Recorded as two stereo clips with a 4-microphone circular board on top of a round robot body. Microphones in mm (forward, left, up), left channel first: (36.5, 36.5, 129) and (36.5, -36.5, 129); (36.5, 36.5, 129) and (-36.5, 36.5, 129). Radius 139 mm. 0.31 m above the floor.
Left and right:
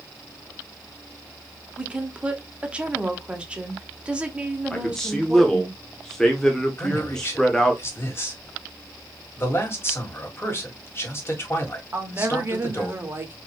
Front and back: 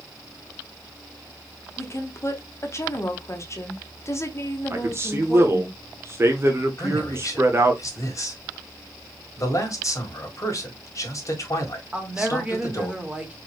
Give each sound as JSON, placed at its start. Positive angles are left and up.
{"t": 1.8, "sound": "a woman speaking", "azimuth_deg": -20, "distance_m": 1.3}
{"t": 4.7, "sound": "a man speaking", "azimuth_deg": 170, "distance_m": 1.1}
{"t": 6.8, "sound": "a man speaking", "azimuth_deg": 40, "distance_m": 2.0}
{"t": 11.9, "sound": "a woman speaking", "azimuth_deg": -115, "distance_m": 1.4}